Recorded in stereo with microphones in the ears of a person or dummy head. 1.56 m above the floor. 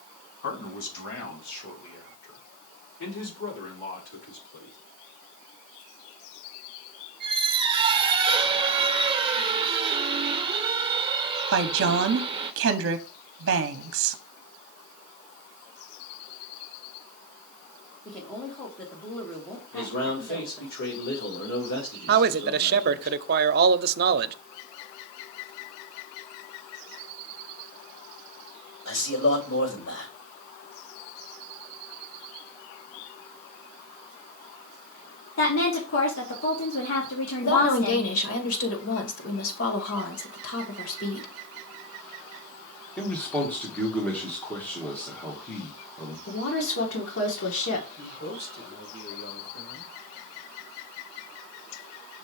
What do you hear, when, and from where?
0.4 s a man speaking: 85° left, 2.5 m; by 4.8 s 55° left (ahead or behind), 4 m
7.2 s a squeak: 20° right (ahead or behind), 0.7 m
11.5 s a woman speaking: 65° right (ahead or behind), 0.6 m
18.1 s a woman speaking: 15° left (ahead or behind), 1.6 m
19.7 s a man speaking: 70° left (ahead or behind), 2.5 m
22.1 s a man speaking: 55° right (ahead or behind), 0.6 m
28.9 s a man speaking: 70° left (ahead or behind), 4.5 m
35.4 s a woman speaking: 65° left (ahead or behind), 1.4 m
37.4 s a woman speaking: 85° left, 1.9 m
43.0 s a man speaking: 10° left (ahead or behind), 1.4 m
46.3 s a woman speaking: 80° left, 1.5 m
48.0 s a man speaking: 75° left (ahead or behind), 4.5 m